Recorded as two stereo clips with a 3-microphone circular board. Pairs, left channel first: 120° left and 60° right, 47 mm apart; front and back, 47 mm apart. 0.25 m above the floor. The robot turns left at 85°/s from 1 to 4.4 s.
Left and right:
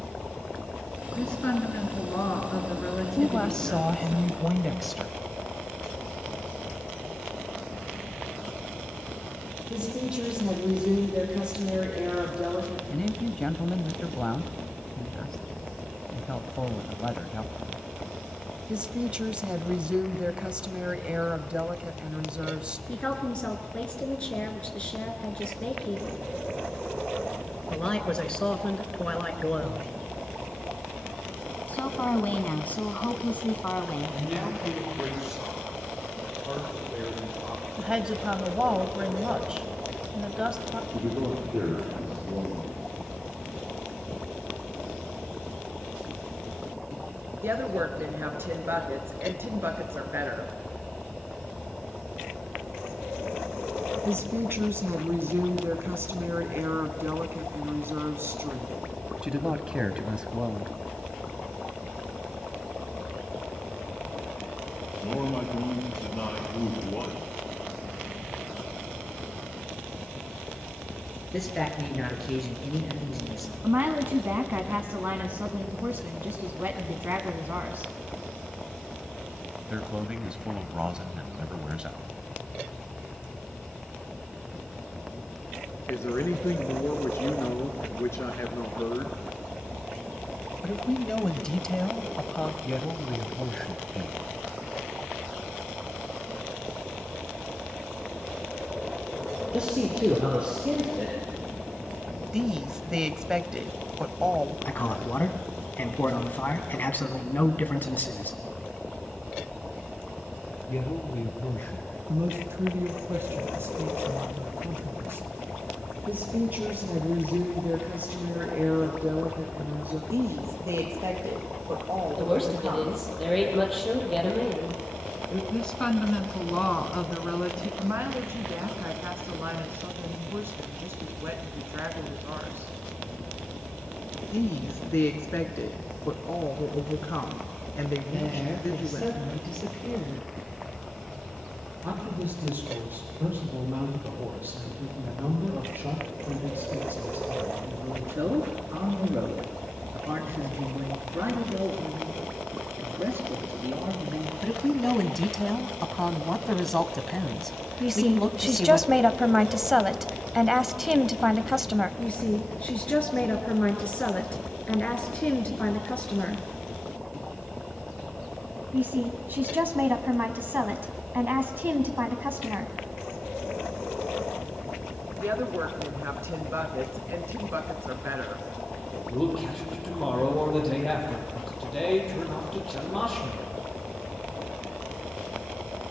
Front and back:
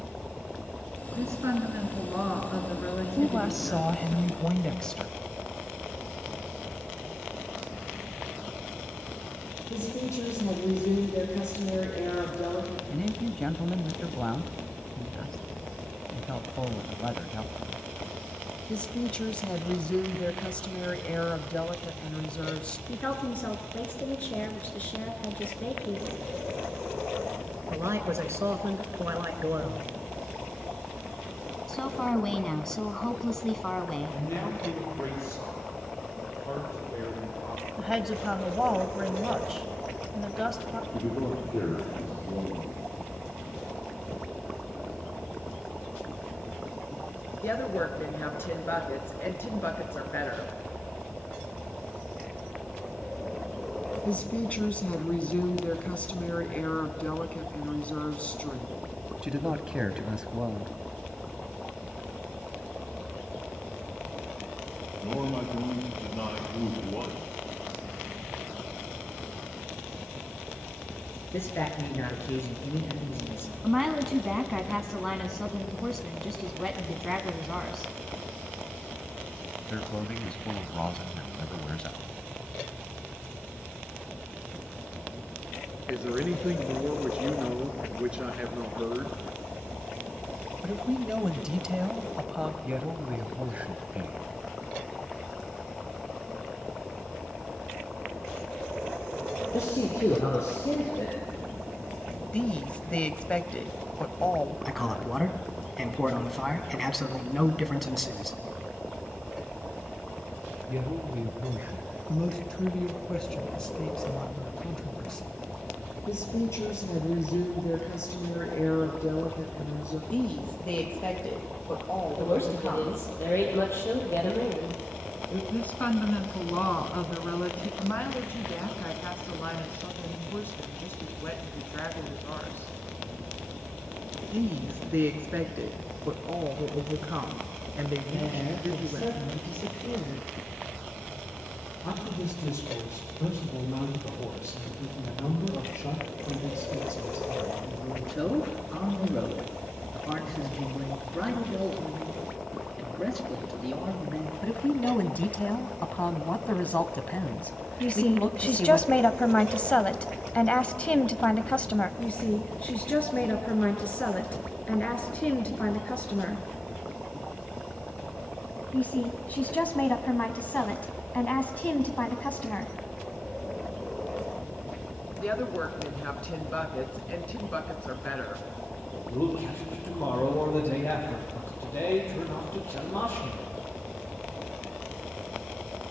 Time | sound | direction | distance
1.1 | a woman speaking | 160° right | 4 m
3.2 | a woman speaking | 135° left | 1.1 m
9.7 | a woman speaking | 10° left | 7.5 m
12.9 | a man speaking | 60° left | 1.0 m
18.7 | a woman speaking | 30° right | 1.0 m
22.9 | a woman speaking | 55° left | 4 m
27.7 | a man speaking | 170° right | 3 m
31.7 | a woman speaking | 75° left | 1.7 m
34.1 | a man speaking | 20° left | 8 m
37.8 | a woman speaking | 105° right | 1.2 m
40.9 | a man speaking | 10° right | 8 m
47.4 | a woman speaking | 35° right | 3.5 m
54.0 | a woman speaking | 60° right | 1.9 m
59.2 | a man speaking | 120° right | 1.3 m
65.0 | a man speaking | 60° left | 6.5 m
71.3 | a man speaking | 30° left | 4 m
73.6 | a woman speaking | 85° right | 1.8 m
79.7 | a man speaking | 30° right | 1.1 m
85.9 | a man speaking | 110° left | 3 m
90.6 | a man speaking | 145° left | 1.2 m
92.6 | a man speaking | 175° right | 1.2 m
99.5 | a man speaking | 10° left | 5.5 m
102.3 | a woman speaking | 5° right | 1.0 m
104.7 | a man speaking | 85° left | 2.5 m
110.7 | a man speaking | 130° left | 2.5 m
112.1 | a man speaking | 75° right | 3 m
116.1 | a woman speaking | 10° right | 4.5 m
120.1 | a woman speaking | 55° right | 6.5 m
122.2 | a woman speaking | 30° left | 6.5 m
125.5 | a woman speaking | 50° left | 2.5 m
127.8 | a woman speaking | 40° right | 3 m
134.3 | a woman speaking | 135° left | 2.5 m
138.1 | a woman speaking | 50° left | 6.5 m
141.8 | a man speaking | 15° right | 8.5 m
148.1 | a man speaking | 80° right | 4 m
154.4 | a man speaking | 40° left | 1.3 m
157.8 | a woman speaking | 15° left | 1.0 m
162.0 | a woman speaking | 60° left | 3.5 m
168.7 | a woman speaking | 45° right | 1.6 m
175.2 | a woman speaking | 60° right | 3 m
179.1 | a man speaking | 35° left | 8.5 m